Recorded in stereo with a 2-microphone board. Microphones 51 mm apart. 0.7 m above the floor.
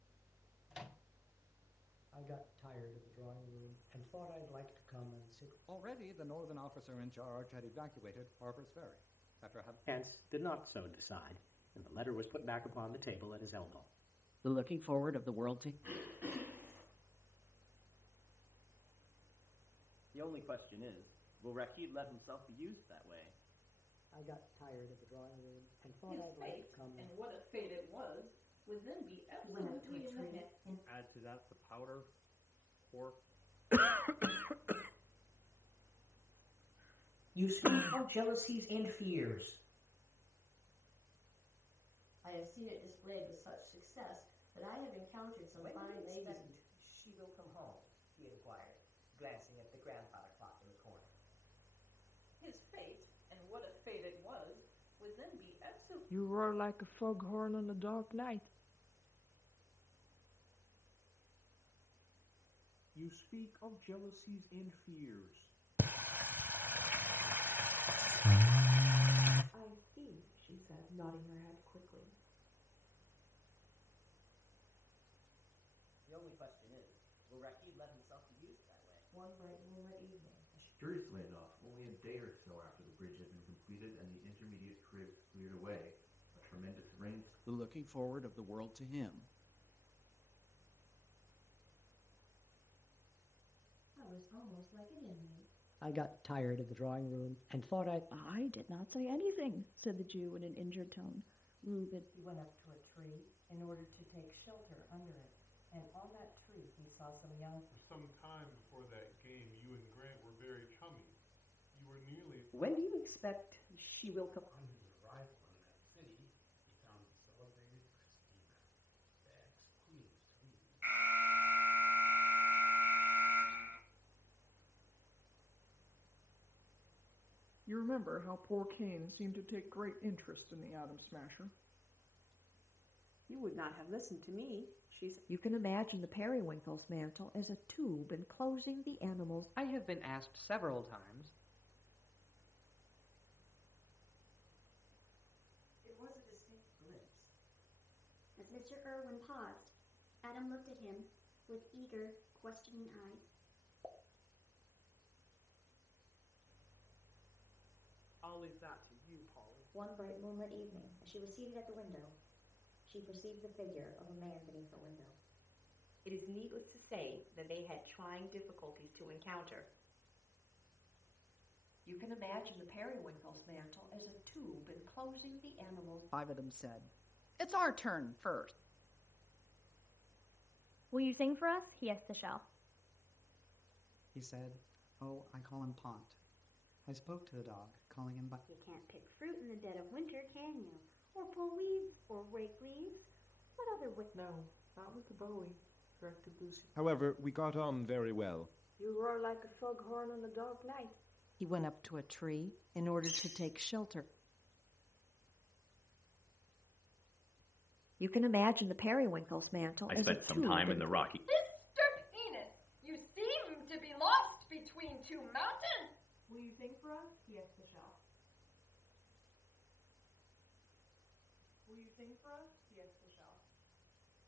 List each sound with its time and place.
0.7 s a microwave: 15° right (ahead or behind), 1.4 m
2.1 s a man speaking: 10° right (ahead or behind), 3 m
5.7 s a man speaking: 10° right (ahead or behind), 0.9 m
9.9 s a man speaking: 50° left (ahead or behind), 1.2 m
14.4 s a woman speaking: 25° right (ahead or behind), 0.6 m
15.8 s throat clearing: 30° right (ahead or behind), 4.5 m
20.1 s a man speaking: 40° right (ahead or behind), 1.5 m
24.1 s a man speaking: 50° left (ahead or behind), 1.4 m
26.1 s a woman speaking: 40° right (ahead or behind), 9.5 m
29.4 s a woman speaking: 70° right (ahead or behind), 8 m
30.9 s a man speaking: 30° left (ahead or behind), 0.9 m
33.7 s a cough: 35° right (ahead or behind), 0.6 m
37.4 s a man speaking: 55° right (ahead or behind), 4 m
42.2 s a woman speaking: 65° right (ahead or behind), 5.5 m
45.5 s a man speaking: 60° right (ahead or behind), 4 m
52.4 s a woman speaking: 65° right (ahead or behind), 4 m
56.1 s a woman speaking: 25° left (ahead or behind), 0.6 m
63.0 s a man speaking: 55° left (ahead or behind), 1.1 m
65.8 s singing: 40° right (ahead or behind), 0.6 m
69.5 s a woman speaking: 40° right (ahead or behind), 2.0 m
76.1 s a man speaking: 70° right (ahead or behind), 3 m
79.1 s a woman speaking: 70° right (ahead or behind), 7 m
80.8 s a man speaking: 50° right (ahead or behind), 7 m
87.5 s a woman speaking: 10° right (ahead or behind), 0.7 m
94.0 s a woman speaking: 20° right (ahead or behind), 7 m
95.8 s a man speaking: 15° left (ahead or behind), 0.6 m
98.1 s a woman speaking: 30° right (ahead or behind), 0.7 m
102.1 s a woman speaking: 35° left (ahead or behind), 4.5 m
107.7 s a man speaking: 40° left (ahead or behind), 3 m
112.5 s a man speaking: 35° left (ahead or behind), 1.4 m
114.5 s a man speaking: 30° right (ahead or behind), 10 m
120.8 s an alarm: 30° right (ahead or behind), 2.5 m
127.7 s a woman speaking: 35° right (ahead or behind), 0.9 m
133.3 s a woman speaking: 55° right (ahead or behind), 1.3 m
135.3 s a woman speaking: 50° left (ahead or behind), 0.7 m
139.6 s a man speaking: 20° left (ahead or behind), 1.1 m
145.8 s a man speaking: 65° right (ahead or behind), 6.5 m
148.4 s a woman speaking: 20° left (ahead or behind), 2.5 m
153.8 s a pop: 35° right (ahead or behind), 1.7 m
158.2 s a woman speaking: 30° left (ahead or behind), 1.8 m
159.7 s a woman speaking: 15° right (ahead or behind), 2.5 m
166.1 s a woman speaking: 35° right (ahead or behind), 3 m
171.9 s a woman speaking: 30° left (ahead or behind), 3.5 m
176.1 s a woman speaking: 15° left (ahead or behind), 0.6 m
180.9 s a woman speaking: 30° right (ahead or behind), 0.7 m
184.2 s a man speaking: 10° right (ahead or behind), 1.0 m
188.5 s a woman speaking: 40° right (ahead or behind), 1.9 m
194.1 s a woman speaking: 55° right (ahead or behind), 2 m
196.8 s a man speaking: centre (ahead or behind), 0.5 m
198.8 s a woman speaking: 45° left (ahead or behind), 2.5 m
201.4 s a woman speaking: 15° left (ahead or behind), 0.6 m
203.0 s a bird: 20° right (ahead or behind), 5 m
208.0 s a woman speaking: 45° right (ahead or behind), 0.7 m
209.9 s a man speaking: 30° left (ahead or behind), 0.9 m
211.3 s a shout: 15° left (ahead or behind), 1.9 m
216.3 s a woman speaking: 40° left (ahead or behind), 4.5 m
221.7 s a woman speaking: 35° right (ahead or behind), 4.5 m